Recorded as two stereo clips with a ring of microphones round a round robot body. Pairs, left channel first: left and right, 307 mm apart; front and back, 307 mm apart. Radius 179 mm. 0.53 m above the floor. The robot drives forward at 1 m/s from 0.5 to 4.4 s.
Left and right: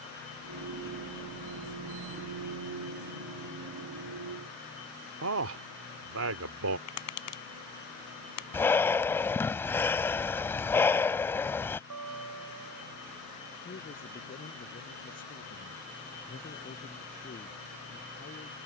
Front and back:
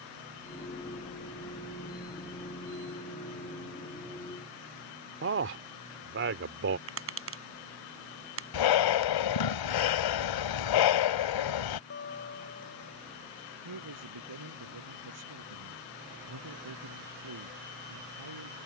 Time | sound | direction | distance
5.2 | a man speaking | 130° right | ?
6.9 | tapping | 135° left | ?
8.5 | breathing | 5° left | ?
11.9 | a guitar | 60° right | ?
13.7 | a man speaking | 155° left | ?